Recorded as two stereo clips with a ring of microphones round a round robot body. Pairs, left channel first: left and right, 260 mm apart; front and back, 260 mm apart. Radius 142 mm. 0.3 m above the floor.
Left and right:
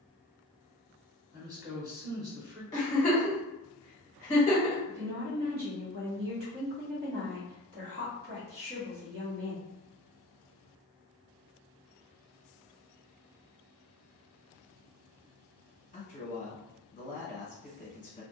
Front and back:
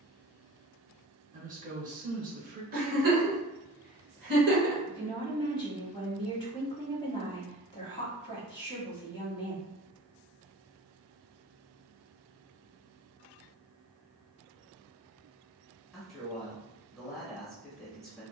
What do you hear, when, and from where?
1.3 s a woman speaking: 155° right, 1.0 m
2.7 s a giggle: 160° left, 1.4 m
4.9 s a woman speaking: 65° right, 1.7 m
15.9 s a man speaking: 85° left, 1.0 m